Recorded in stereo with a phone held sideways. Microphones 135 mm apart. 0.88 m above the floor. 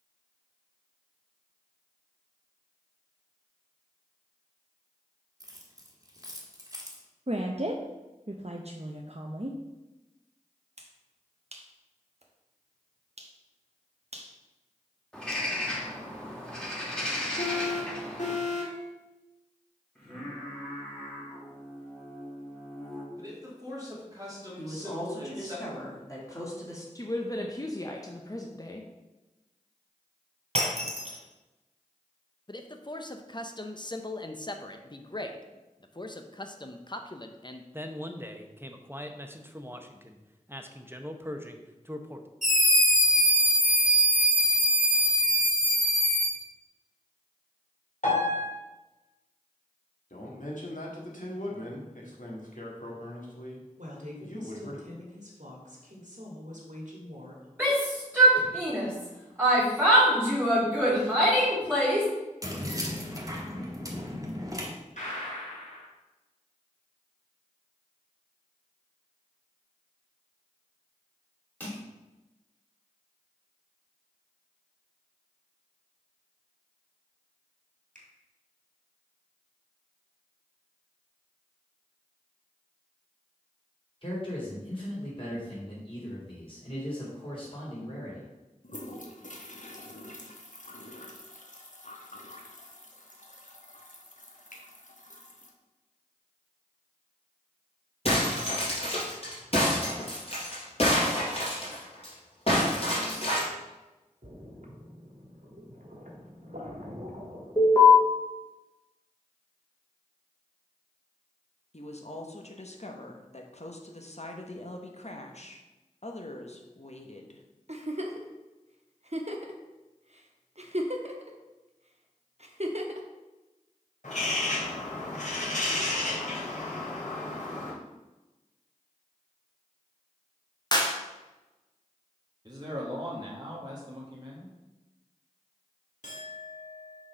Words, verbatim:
"Granted," replied Julia calmly. But if the force of custom, he was also to discover that close to the... She would have been a Puseyite in the present day. But if the force of custom, simple and separate, be great, the force of custom, copulent and... Then one day came a quiet message from Washington, asking General Pershing to report... "Don't mention that to the Tin Woodman," exclaimed the Scarecrow earnestly. While David you was still tending his flocks, King Saul was waging war. "Mister Penis, I found you a good hiding place." Character is an infinitely better thing than either of these, and it is of a corresponding rarity. He was also to discover that close to the side of the L B crash, others waited. "Is there a law now?" asked the Monkey Man.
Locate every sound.
5.4 s keys jangling: 25° right (ahead or behind), 1.3 m
7.3 s a woman speaking: 55° right (ahead or behind), 0.5 m
10.8 s a finger snap: 55° right (ahead or behind), 1.0 m
15.1 s a bird: 5° left (ahead or behind), 1.4 m
17.4 s an alarm: 65° left (ahead or behind), 2 m
19.9 s singing: centre (ahead or behind), 2 m
23.1 s a man speaking: 25° right (ahead or behind), 1.8 m
24.6 s a woman speaking: 25° left (ahead or behind), 1.9 m
26.9 s a woman speaking: 25° left (ahead or behind), 0.6 m
30.6 s breaking glass: 50° right (ahead or behind), 1.6 m
32.5 s a man speaking: 35° left (ahead or behind), 0.6 m
37.7 s a man speaking: 15° right (ahead or behind), 0.6 m
42.4 s a scream: 70° left (ahead or behind), 3.5 m
48.0 s a piano: 80° left, 3.5 m
50.1 s a man speaking: 75° left (ahead or behind), 1.7 m
53.8 s a woman speaking: 75° right (ahead or behind), 1.6 m
57.6 s a shout: 15° right (ahead or behind), 2.5 m
62.4 s keys jangling: 25° right (ahead or behind), 1.1 m
65.0 s a gunshot: 65° left (ahead or behind), 3.5 m
71.6 s crushing: 10° left (ahead or behind), 2 m
78.0 s a finger snap: 70° right (ahead or behind), 2.5 m
84.0 s a man speaking: 40° left (ahead or behind), 3.5 m
88.6 s a toilet flushing: 70° left (ahead or behind), 1.0 m
94.5 s a finger snap: 80° left, 1.2 m
98.0 s breaking glass: 50° left (ahead or behind), 3 m
104.2 s a splash: 75° right (ahead or behind), 1.4 m
107.6 s an alarm: 30° left (ahead or behind), 2 m
111.7 s a woman speaking: 55° left (ahead or behind), 0.9 m
117.7 s a giggle: 55° right (ahead or behind), 0.7 m
124.0 s a bird: 65° left (ahead or behind), 2.5 m
130.7 s a clap: 30° left (ahead or behind), 0.9 m
132.4 s a man speaking: 30° right (ahead or behind), 1.2 m
136.0 s a clink: 70° left (ahead or behind), 1.3 m